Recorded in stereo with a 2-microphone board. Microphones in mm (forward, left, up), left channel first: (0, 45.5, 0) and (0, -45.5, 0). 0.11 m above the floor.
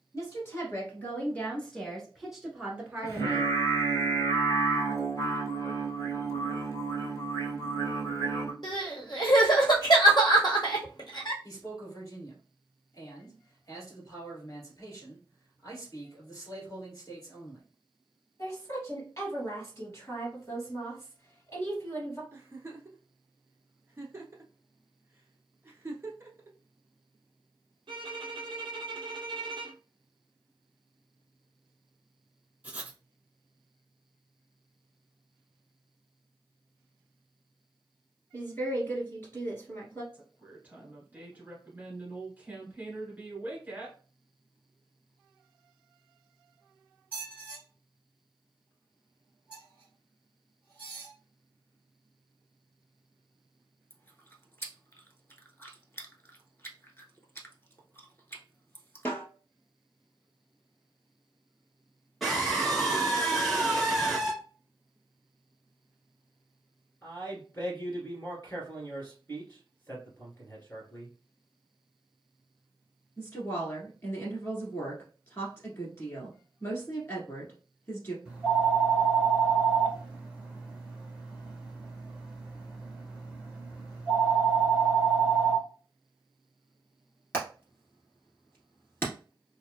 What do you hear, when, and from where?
0.1 s a woman speaking: 40° left (ahead or behind), 1.7 m; by 3.5 s 30° right (ahead or behind), 1.4 m
3.0 s singing: 35° left (ahead or behind), 1.2 m
8.6 s crying: 55° left (ahead or behind), 1.2 m
11.4 s a man speaking: 40° left (ahead or behind), 1.5 m
18.4 s a woman speaking: 35° left (ahead or behind), 1.8 m
22.3 s a giggle: 30° right (ahead or behind), 0.8 m
27.9 s a violin: 65° right (ahead or behind), 0.6 m
32.6 s writing: 15° right (ahead or behind), 0.5 m
38.3 s a woman speaking: 30° left (ahead or behind), 1.7 m
40.1 s a woman speaking: 20° right (ahead or behind), 1.7 m
47.1 s a squeak: 25° left (ahead or behind), 1.1 m
53.9 s chewing: 25° left (ahead or behind), 0.5 m
59.0 s a snare drum: 25° left (ahead or behind), 0.8 m
62.2 s a scream: centre (ahead or behind), 1.4 m
67.0 s a man speaking: 20° left (ahead or behind), 1.8 m
73.2 s a woman speaking: 30° left (ahead or behind), 1.3 m
78.2 s a phone ringing: 15° right (ahead or behind), 1.4 m
87.3 s hammering: 25° left (ahead or behind), 1.3 m